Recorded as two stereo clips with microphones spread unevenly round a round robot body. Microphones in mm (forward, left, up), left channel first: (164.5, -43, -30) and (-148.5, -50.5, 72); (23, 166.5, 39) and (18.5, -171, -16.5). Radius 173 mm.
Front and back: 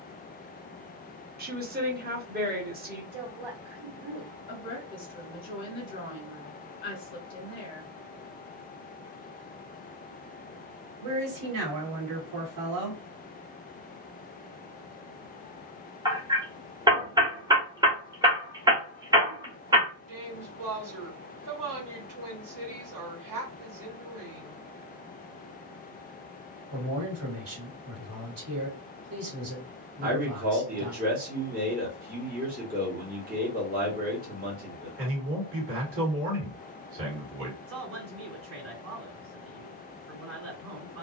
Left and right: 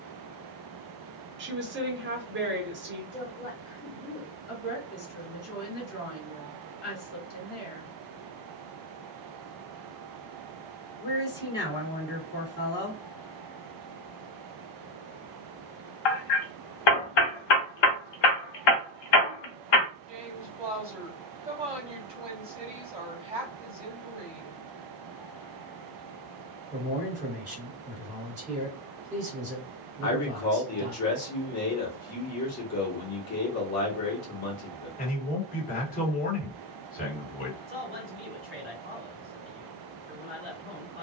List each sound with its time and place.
1.4 s a woman speaking: 110° right, 1.0 m
3.1 s a woman speaking: 160° left, 1.3 m
4.5 s a woman speaking: 45° left, 1.3 m
11.0 s a woman speaking: 175° left, 1.8 m
16.1 s hammering: 95° left, 0.8 m
20.1 s a woman speaking: 155° right, 1.8 m
26.7 s a man speaking: 140° right, 2.0 m
30.0 s a man speaking: 110° left, 1.1 m
35.0 s a man speaking: 155° left, 1.9 m
37.6 s a man speaking: 145° right, 2 m